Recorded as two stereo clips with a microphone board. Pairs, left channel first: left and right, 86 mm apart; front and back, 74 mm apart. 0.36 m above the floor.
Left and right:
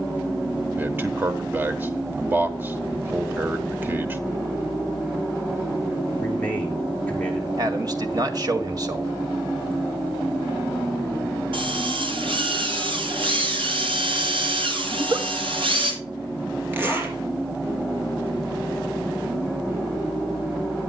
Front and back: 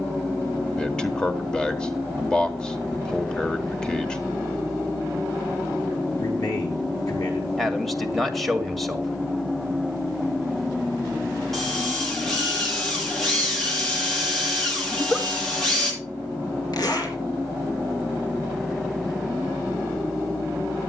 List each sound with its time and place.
0.8 s a man speaking: 65° right, 1.3 m
6.2 s a man speaking: 15° left, 5.5 m
7.6 s a man speaking: 85° right, 2 m
11.5 s a drill: 85° right, 10 m
14.9 s a giggle: 80° right, 1.6 m
16.7 s a zipper: 25° right, 5 m